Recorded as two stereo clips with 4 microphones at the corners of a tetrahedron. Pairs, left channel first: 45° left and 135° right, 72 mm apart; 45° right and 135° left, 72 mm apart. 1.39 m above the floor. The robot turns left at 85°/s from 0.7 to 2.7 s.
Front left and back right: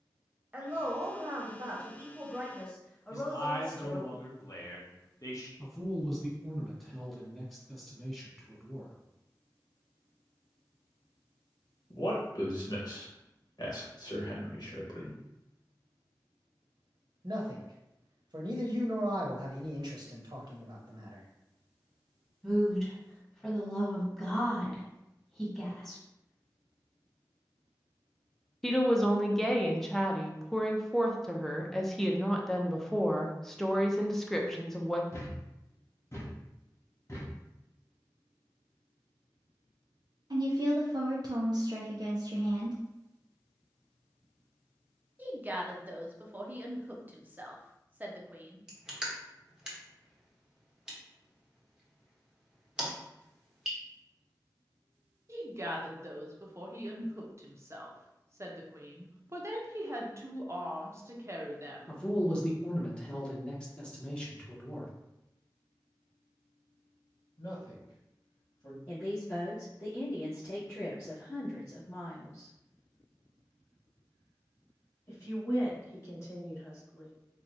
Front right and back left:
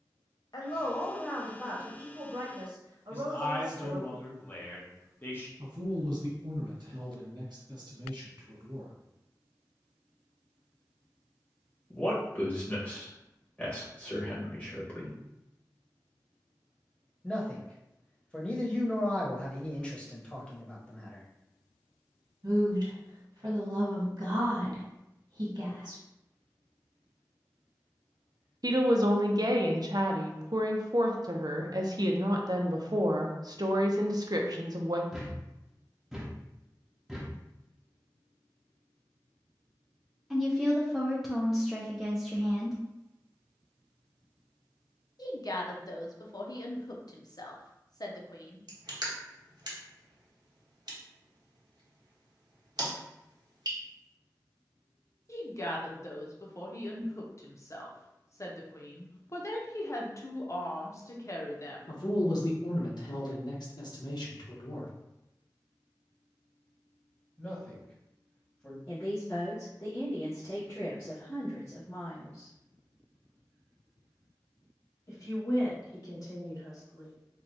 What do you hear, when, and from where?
0.5 s a woman speaking: 70° right, 1.0 m; by 4.1 s 120° left, 1.0 m
3.1 s a man speaking: 15° left, 0.9 m
5.6 s a man speaking: 135° left, 1.3 m
11.9 s a man speaking: 25° left, 1.4 m
17.2 s a man speaking: 120° right, 1.0 m
22.4 s a woman speaking: 140° left, 1.4 m
28.6 s a woman speaking: 130° left, 0.6 m
35.1 s a thud: 55° left, 0.9 m
40.3 s a woman speaking: 140° right, 0.5 m
45.2 s a woman speaking: 70° right, 0.7 m
48.7 s crushing: 145° left, 1.0 m
55.3 s a woman speaking: 85° right, 0.7 m
61.9 s a man speaking: 30° right, 1.1 m
67.4 s a man speaking: 30° left, 1.5 m
68.9 s a woman speaking: 15° left, 1.6 m
75.1 s a woman speaking: 5° right, 1.8 m